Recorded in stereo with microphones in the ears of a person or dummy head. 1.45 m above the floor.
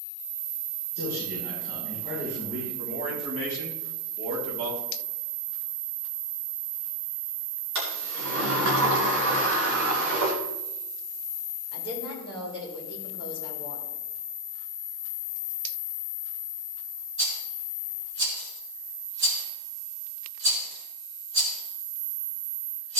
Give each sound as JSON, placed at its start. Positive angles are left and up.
{"t": 0.9, "sound": "a man speaking", "side_deg": -55, "distance_m": 6.0}
{"t": 2.8, "sound": "a man speaking", "side_deg": -35, "distance_m": 3.5}
{"t": 7.8, "sound": "a sliding door", "side_deg": -65, "distance_m": 2.5}
{"t": 11.7, "sound": "a woman speaking", "side_deg": -75, "distance_m": 5.0}
{"t": 17.2, "sound": "a rattle", "side_deg": -60, "distance_m": 3.0}